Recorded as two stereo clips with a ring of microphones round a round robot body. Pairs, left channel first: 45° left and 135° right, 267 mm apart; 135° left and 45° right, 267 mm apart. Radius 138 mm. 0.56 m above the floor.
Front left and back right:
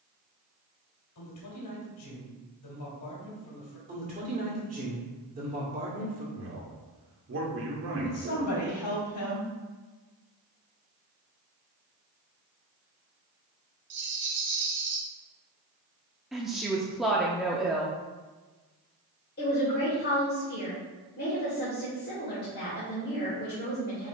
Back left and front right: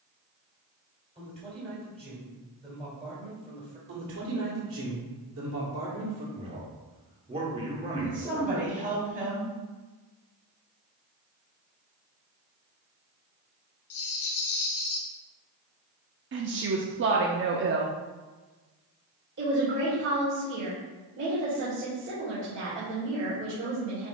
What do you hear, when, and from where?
1.1 s a man speaking: 25° left, 2 m
3.9 s a man speaking: 75° right, 2 m
6.3 s a man speaking: 110° right, 2 m
7.9 s a woman speaking: 15° left, 3 m
13.9 s a rattle: 175° left, 1.4 m
16.3 s a woman speaking: 45° right, 0.8 m
19.4 s a woman speaking: 5° right, 2.5 m